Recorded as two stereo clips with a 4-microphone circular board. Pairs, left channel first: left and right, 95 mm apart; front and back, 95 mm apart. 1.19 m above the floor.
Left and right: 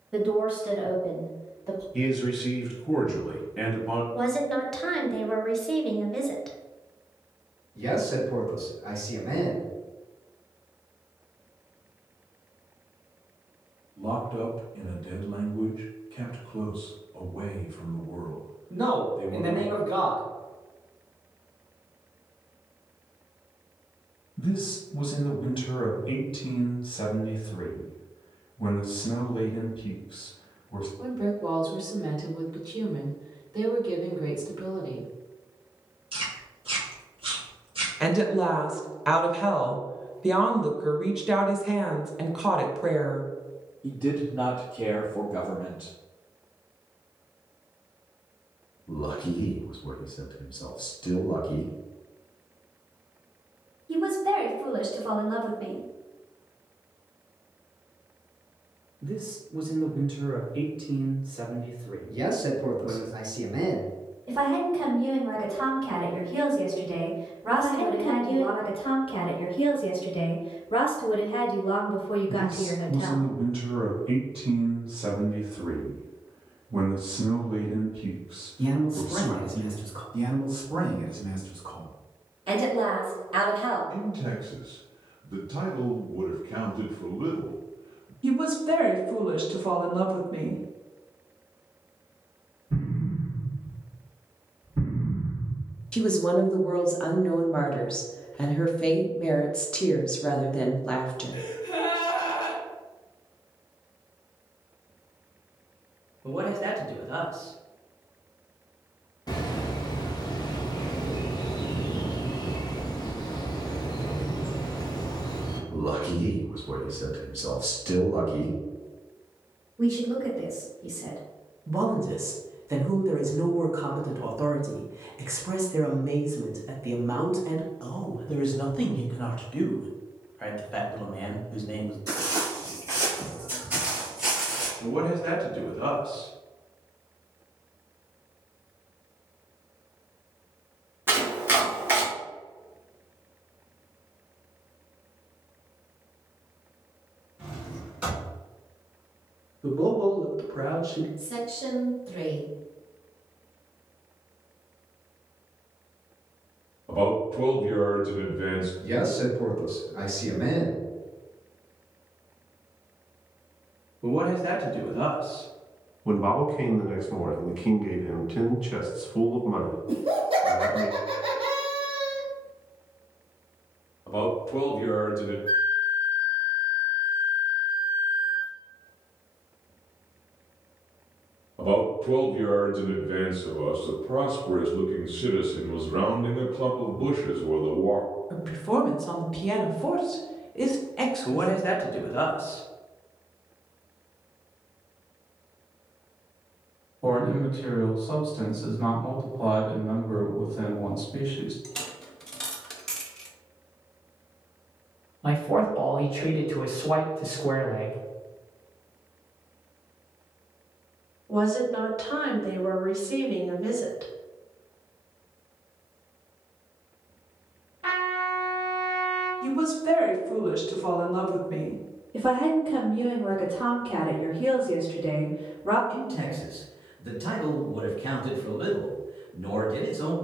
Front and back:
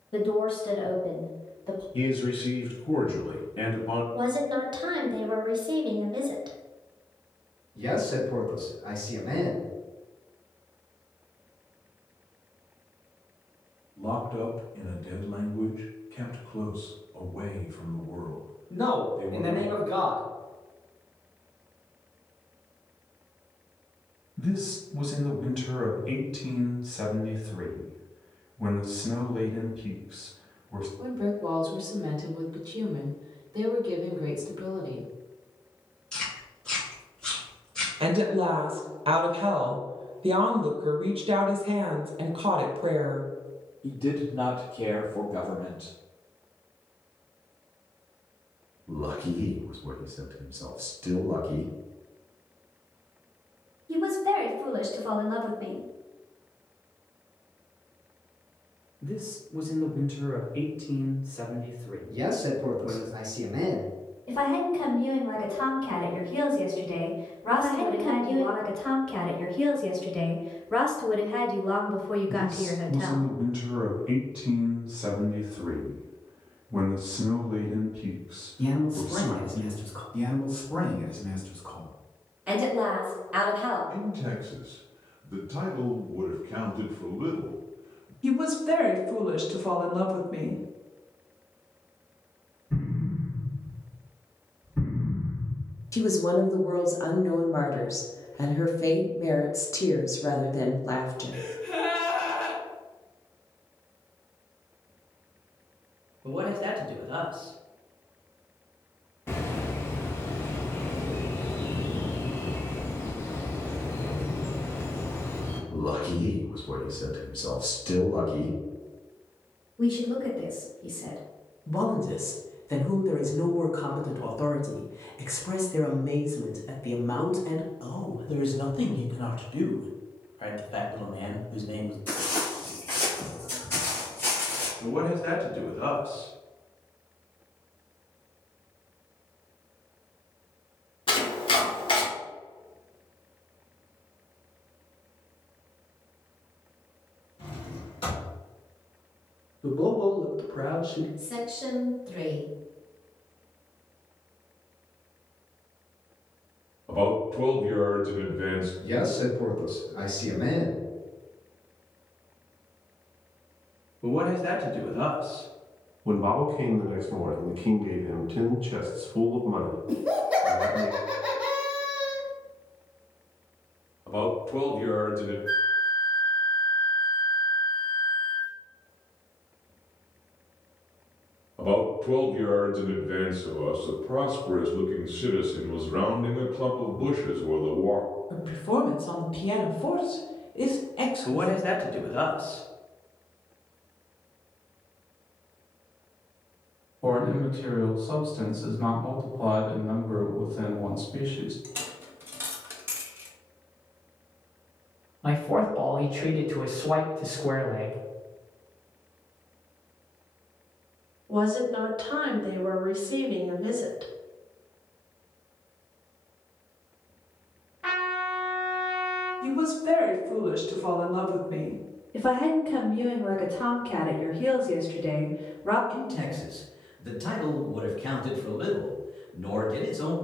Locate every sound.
0.1 s a woman speaking: 5° right, 1.0 m; by 1.8 s 40° right, 1.7 m
1.9 s a man speaking: 5° right, 1.0 m
4.1 s a woman speaking: 175° left, 0.6 m
7.8 s a man speaking: 35° right, 1.6 m
14.0 s a man speaking: 60° right, 1.5 m
18.7 s a man speaking: 55° right, 1.2 m
24.4 s a man speaking: 85° left, 0.8 m
31.0 s a woman speaking: 135° right, 1.1 m
36.1 s chewing: 80° right, 1.1 m
38.0 s a woman speaking: 175° right, 0.5 m
43.8 s a man speaking: 20° right, 1.5 m
48.9 s a man speaking: 115° left, 0.6 m
53.9 s a woman speaking: 125° right, 1.1 m
59.0 s a man speaking: 65° right, 1.4 m
62.1 s a man speaking: 135° right, 0.7 m
64.3 s a woman speaking: 40° right, 1.7 m
67.5 s a woman speaking: 85° left, 0.7 m
72.3 s a man speaking: 105° right, 0.7 m
78.6 s a man speaking: 70° right, 1.8 m
80.1 s a man speaking: 70° right, 1.2 m
82.5 s a woman speaking: 105° right, 1.2 m
83.9 s a man speaking: 120° right, 0.5 m
88.2 s a woman speaking: 95° right, 0.8 m
92.7 s an explosion: 85° right, 2.0 m
95.9 s a woman speaking: 15° left, 0.6 m
101.3 s a gasp: 80° left, 0.7 m
106.2 s a man speaking: 150° right, 0.9 m
109.3 s a bird: 60° left, 0.5 m
115.7 s a man speaking: 30° right, 1.9 m
119.8 s a woman speaking: 35° right, 1.1 m
121.7 s a woman speaking: 45° right, 0.7 m
127.8 s a man speaking: 10° left, 0.8 m
132.1 s footsteps: 65° right, 1.8 m; by 134.7 s 20° left, 1.2 m
134.8 s a man speaking: 65° right, 1.3 m
141.1 s chopping: 25° right, 0.7 m
147.4 s a drawer: 20° right, 1.6 m
149.6 s a man speaking: 40° right, 0.9 m
151.2 s a woman speaking: 100° right, 1.5 m
156.9 s a man speaking: 100° right, 1.0 m
158.8 s a man speaking: 30° right, 1.3 m
164.0 s a man speaking: 60° right, 1.9 m
166.1 s a man speaking: 175° right, 0.8 m
169.9 s laughter: 105° right, 0.8 m
174.1 s a man speaking: 45° left, 0.8 m
175.5 s a flute: 85° left, 0.7 m
181.6 s a man speaking: 100° right, 0.7 m
188.3 s a woman speaking: 5° left, 0.7 m
191.2 s a man speaking: 55° left, 0.6 m
197.0 s a man speaking: 65° right, 2.0 m
201.6 s a dropped coin: 165° left, 0.5 m
205.2 s a man speaking: 80° right, 1.6 m
211.3 s a woman speaking: 145° right, 1.1 m
217.8 s a trumpet: 95° right, 1.1 m
219.4 s a woman speaking: 45° right, 1.9 m
222.1 s a woman speaking: 75° right, 1.6 m
225.9 s a man speaking: 85° right, 1.3 m